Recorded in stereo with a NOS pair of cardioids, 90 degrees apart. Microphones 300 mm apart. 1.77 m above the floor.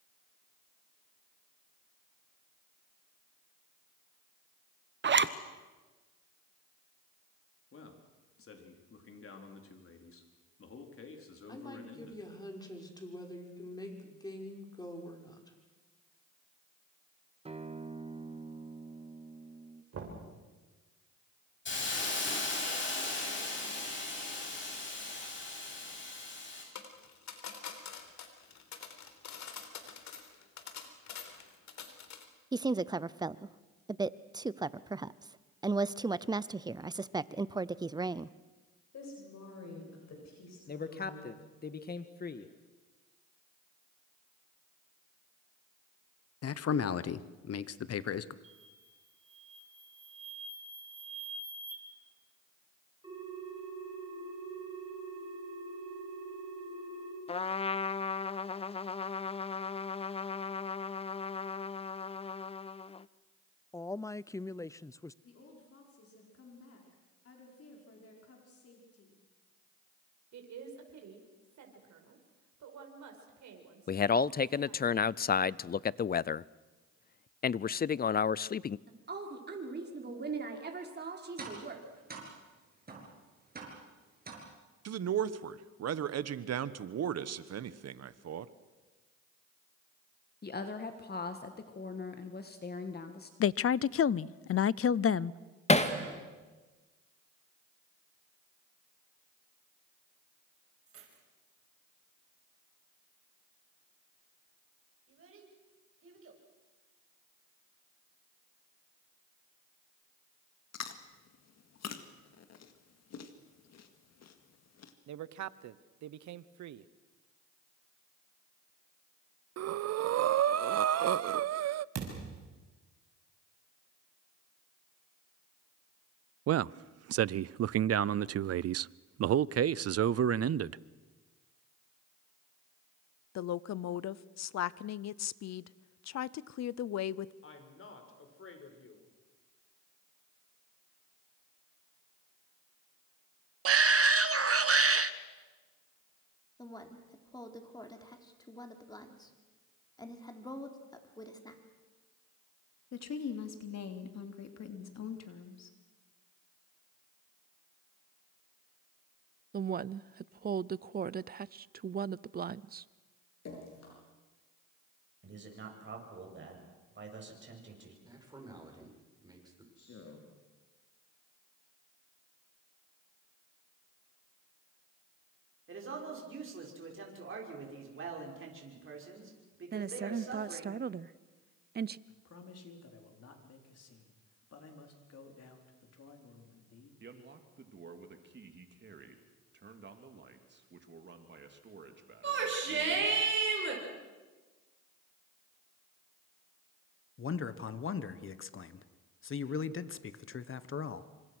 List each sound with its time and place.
5.0 s a zipper: 40° right, 1.0 m
7.7 s a man speaking: 45° left, 4.5 m
11.5 s a woman speaking: 10° left, 5.5 m
17.4 s a guitar: 20° right, 2 m
19.9 s knocking: 50° right, 7.5 m
21.6 s a hiss: 40° left, 10 m
26.8 s a dropped coin: 70° left, 3.5 m
32.5 s a woman speaking: 15° right, 0.7 m
38.9 s a woman speaking: 60° left, 7.5 m
40.7 s a man speaking: 30° left, 1.6 m
46.4 s a man speaking: 55° left, 1.2 m
48.4 s an explosion: 50° right, 5.5 m
53.0 s a ringtone: 15° right, 7 m
57.3 s a trumpet: 20° left, 0.5 m
63.7 s a woman speaking: 10° left, 0.7 m
65.2 s a woman speaking: 50° left, 5.5 m
70.3 s a woman speaking: 70° right, 6 m
73.9 s a man speaking: 30° left, 0.5 m
78.9 s a woman speaking: 35° right, 5.5 m
81.4 s tapping: 30° right, 6.5 m
84.8 s a man speaking: 55° right, 1.4 m
90.4 s a woman speaking: 30° left, 2 m
93.4 s a woman speaking: 50° left, 0.6 m
95.7 s hammering: 25° left, 1.9 m
100.9 s keys jangling: 45° right, 6 m
105.1 s a child speaking: 45° right, 7 m
110.7 s chewing: 60° left, 2 m
115.1 s a man speaking: 70° right, 1.1 m
119.6 s breathing: 60° right, 0.5 m
122.0 s a thud: 60° right, 6 m
126.5 s a man speaking: 55° right, 0.5 m
133.3 s a woman speaking: 60° left, 0.8 m
137.4 s a woman speaking: 45° left, 5.5 m
143.7 s a shout: 50° right, 1.1 m
146.6 s a woman speaking: 15° left, 4 m
152.9 s a woman speaking: 60° left, 3 m
159.5 s a woman speaking: 30° right, 0.6 m
163.4 s dripping: 60° left, 8.5 m
165.2 s a man speaking: 40° right, 8 m
168.1 s a man speaking: 15° right, 8 m
169.8 s a man speaking: 50° left, 4 m
175.7 s a man speaking: 45° right, 6.5 m
179.7 s a woman speaking: 35° right, 0.8 m
182.1 s a man speaking: 55° left, 4.5 m
187.0 s a man speaking: 35° right, 3 m
192.2 s a shout: 40° right, 6.5 m
197.2 s a man speaking: 45° left, 1.4 m